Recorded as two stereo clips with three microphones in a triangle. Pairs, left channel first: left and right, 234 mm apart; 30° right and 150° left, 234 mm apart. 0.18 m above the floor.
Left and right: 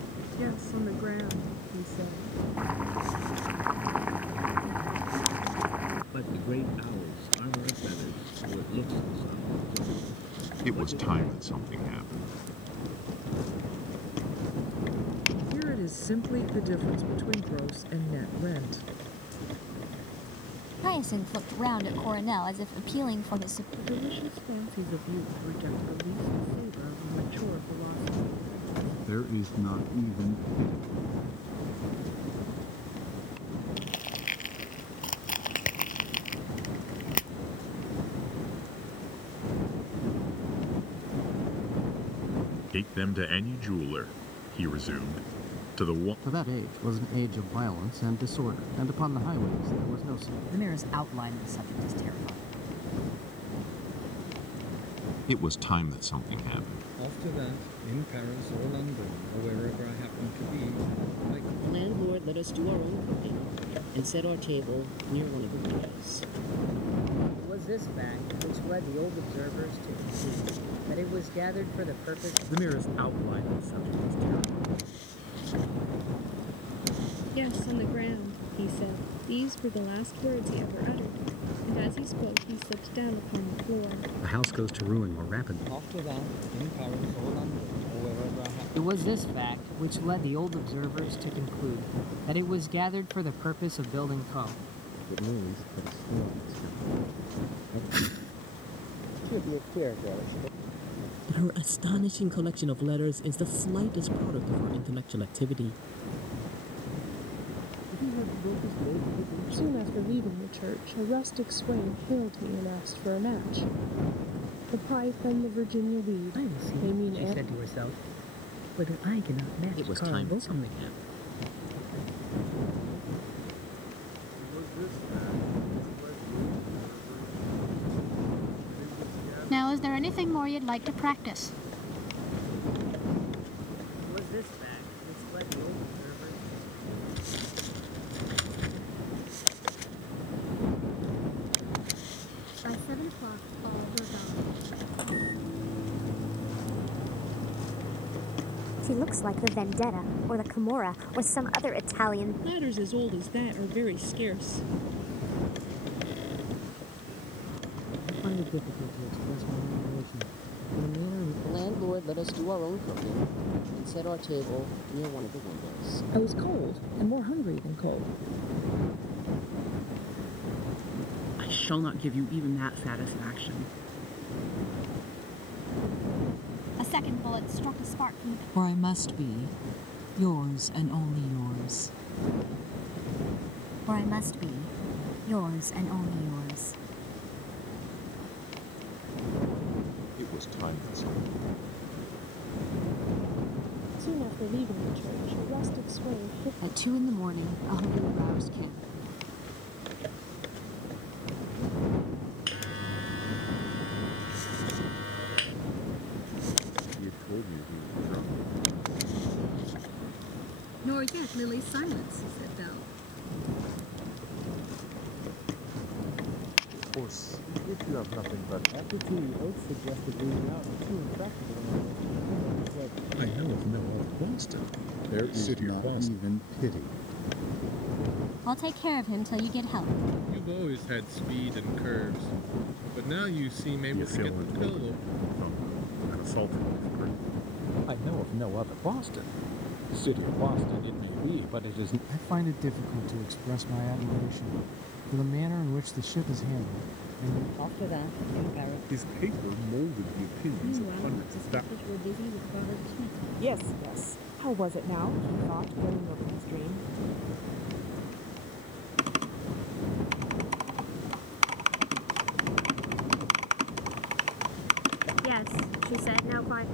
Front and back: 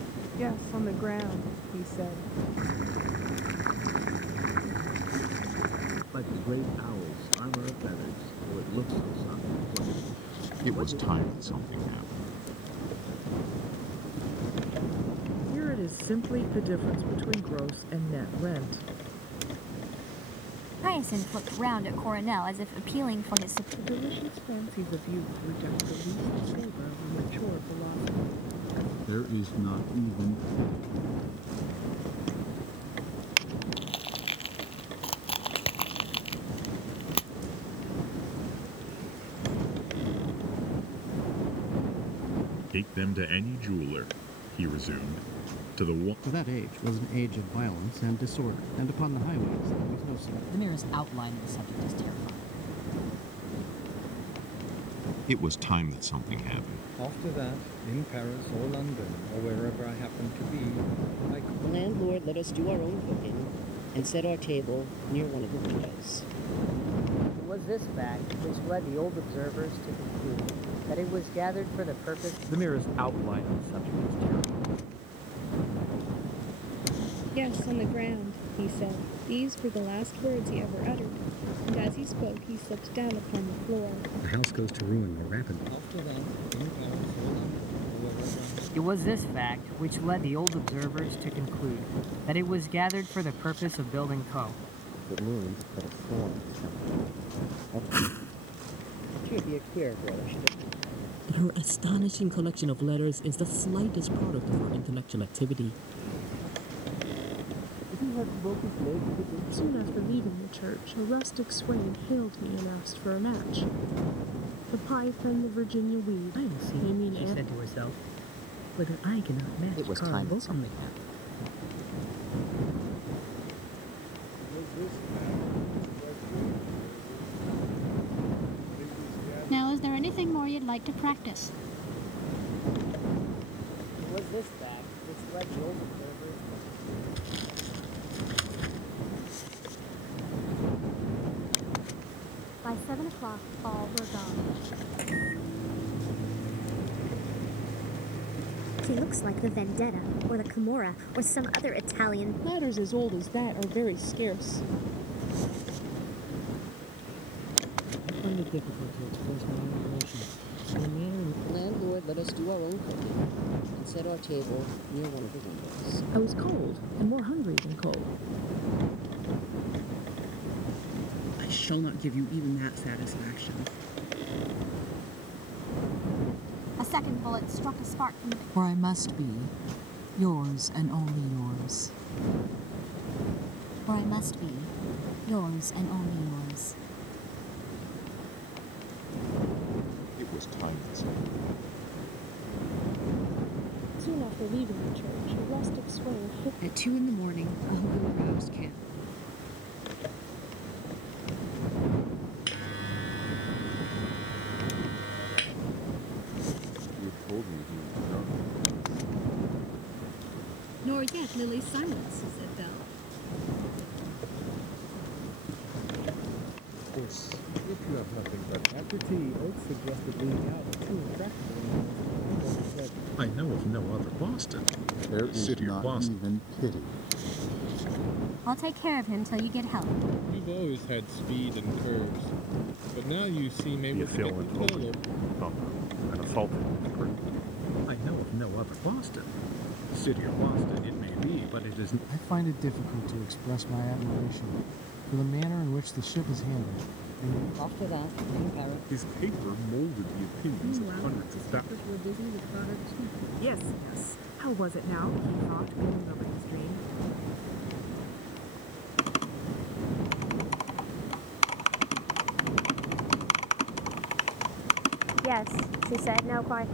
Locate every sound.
0.4 s a woman speaking: 115° right; by 2.3 s 120° right
2.6 s boiling: 175° right
6.1 s a man speaking: 85° left
10.6 s a man speaking: 175° right
15.5 s a woman speaking: 70° left
20.8 s a woman speaking: 90° left
23.8 s a woman speaking: 65° right
29.1 s a man speaking: 25° left
33.8 s crushing: 35° left
42.7 s a man speaking: straight behind
46.2 s a man speaking: 30° right
50.5 s a man speaking: 40° right
55.3 s a man speaking: 130° left
57.0 s a man speaking: 115° right
61.6 s a woman speaking: 85° right
67.4 s a man speaking: 125° right
72.5 s a man speaking: 65° left
77.3 s a woman speaking: 100° left
84.2 s a man speaking: straight ahead
85.7 s a man speaking: 5° right
88.8 s a man speaking: 135° right
95.1 s a man speaking: 70° left
97.9 s a whoosh: 110° right
99.2 s a man speaking: 15° left
101.3 s a woman speaking: 150° right
107.9 s a man speaking: 70° left
109.5 s a woman speaking: 40° right
116.3 s a man speaking: 55° right
119.8 s a man speaking: 75° left
124.4 s a man speaking: 80° right
129.5 s a woman speaking: straight ahead
134.0 s a man speaking: 95° right
137.2 s sawing: 60° right
142.6 s a woman speaking: 55° left
144.9 s a microwave: 20° left
148.8 s a woman speaking: 10° left
152.4 s a woman speaking: 105° right
158.0 s a man speaking: 20° left
161.4 s a woman speaking: 20° left
166.1 s a woman speaking: 130° left
171.4 s a woman speaking: 5° left
176.8 s a woman speaking: 90° left
178.6 s a woman speaking: 105° left
183.9 s a woman speaking: 25° right
190.2 s a man speaking: 30° left
194.0 s a woman speaking: 150° right
196.6 s a woman speaking: 30° right
202.5 s a buzzer: 65° right
206.9 s a man speaking: 80° left
210.8 s a woman speaking: 105° left
216.9 s a man speaking: 15° left
218.7 s a man speaking: 155° right
223.2 s a man speaking: 125° right
225.1 s a man speaking: 40° left
228.5 s a woman speaking: 100° left
230.3 s a man speaking: 85° right
233.9 s a man speaking: 65° left
237.9 s a man speaking: 20° right
242.1 s a man speaking: 55° right
247.6 s a man speaking: 35° left
248.9 s a man speaking: 50° right
250.6 s a woman speaking: 135° left
253.4 s a woman speaking: 25° right
259.0 s typing on a keyboard: 60° right
265.2 s a woman speaking: 70° left